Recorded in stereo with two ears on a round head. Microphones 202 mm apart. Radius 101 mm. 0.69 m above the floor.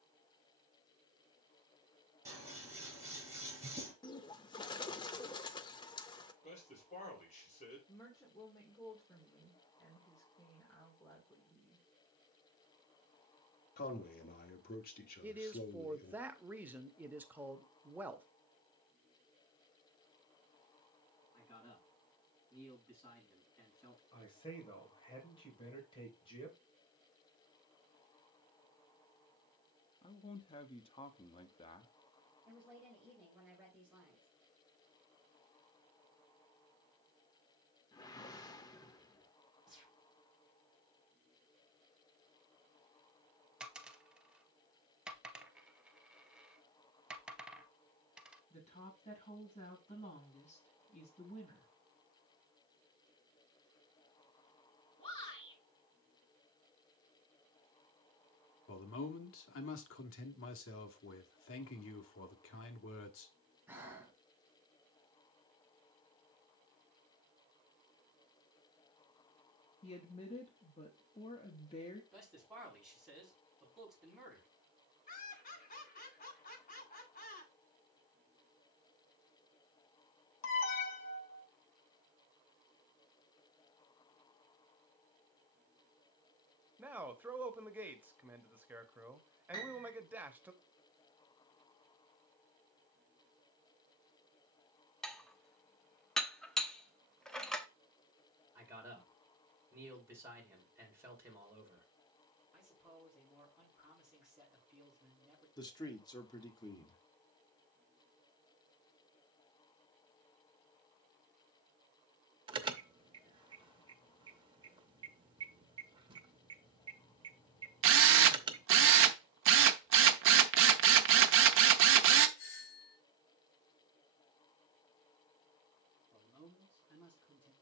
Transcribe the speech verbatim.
Best is barley, she said. The merchant will make gold for me, and his queen I'll gladly be. Conway and I approached each other. It is slowly for and... that reason it is called wealth. I got up, kneeled beside him, and felt... I say, though, hadn't you better take Jip? I won't have you talking like that. It was late in the evening when I read these lines. The top that holds out the longest is the winner. Why? For the moment, I must content myself with thanking you for the kind words. He admitted, but for a bear... Best is barley, she says. The bloke's been murdered. Now, throw open the gates, commanded the Scarecrow, and we will make a dash to... I got up, kneeled beside him, and felt him all over. I suppose a more unpromising set of fieldsmen never... The streets are pretty clean. I must content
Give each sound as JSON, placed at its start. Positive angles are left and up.
{"t": 2.2, "sound": "scissors", "side_deg": -15, "distance_m": 5.5}
{"t": 4.0, "sound": "a bird", "side_deg": 20, "distance_m": 0.5}
{"t": 6.4, "sound": "a man speaking", "side_deg": 30, "distance_m": 3.5}
{"t": 7.9, "sound": "a woman speaking", "side_deg": 15, "distance_m": 2.0}
{"t": 13.8, "sound": "a man speaking", "side_deg": 45, "distance_m": 1.6}
{"t": 15.2, "sound": "a man speaking", "side_deg": -10, "distance_m": 0.7}
{"t": 21.3, "sound": "a man speaking", "side_deg": 10, "distance_m": 5.5}
{"t": 24.1, "sound": "a man speaking", "side_deg": 25, "distance_m": 3.0}
{"t": 30.0, "sound": "a man speaking", "side_deg": 25, "distance_m": 0.7}
{"t": 32.5, "sound": "a woman speaking", "side_deg": -5, "distance_m": 3.0}
{"t": 37.9, "sound": "a whoosh", "side_deg": 20, "distance_m": 0.7}
{"t": 39.7, "sound": "a gunshot", "side_deg": 0, "distance_m": 5.5}
{"t": 43.6, "sound": "a dropped coin", "side_deg": -5, "distance_m": 0.9}
{"t": 48.5, "sound": "a woman speaking", "side_deg": 25, "distance_m": 5.0}
{"t": 55.0, "sound": "a shout", "side_deg": 20, "distance_m": 6.0}
{"t": 58.7, "sound": "a man speaking", "side_deg": 60, "distance_m": 1.3}
{"t": 63.7, "sound": "breathing", "side_deg": -10, "distance_m": 1.7}
{"t": 69.8, "sound": "a woman speaking", "side_deg": 25, "distance_m": 1.1}
{"t": 72.1, "sound": "a man speaking", "side_deg": 0, "distance_m": 5.5}
{"t": 75.1, "sound": "laughter", "side_deg": 40, "distance_m": 4.0}
{"t": 80.4, "sound": "an alarm", "side_deg": 60, "distance_m": 1.0}
{"t": 86.8, "sound": "a man speaking", "side_deg": -10, "distance_m": 0.8}
{"t": 89.5, "sound": "a piano", "side_deg": 15, "distance_m": 3.5}
{"t": 95.0, "sound": "dishes clattering", "side_deg": 5, "distance_m": 0.8}
{"t": 98.5, "sound": "a man speaking", "side_deg": -10, "distance_m": 3.0}
{"t": 102.5, "sound": "a man speaking", "side_deg": 0, "distance_m": 5.5}
{"t": 105.6, "sound": "a man speaking", "side_deg": 20, "distance_m": 1.1}
{"t": 112.5, "sound": "an alarm", "side_deg": -20, "distance_m": 0.7}
{"t": 117.8, "sound": "a drill", "side_deg": -60, "distance_m": 0.8}
{"t": 122.4, "sound": "a doorbell", "side_deg": 60, "distance_m": 3.0}
{"t": 126.1, "sound": "a man speaking", "side_deg": 5, "distance_m": 3.5}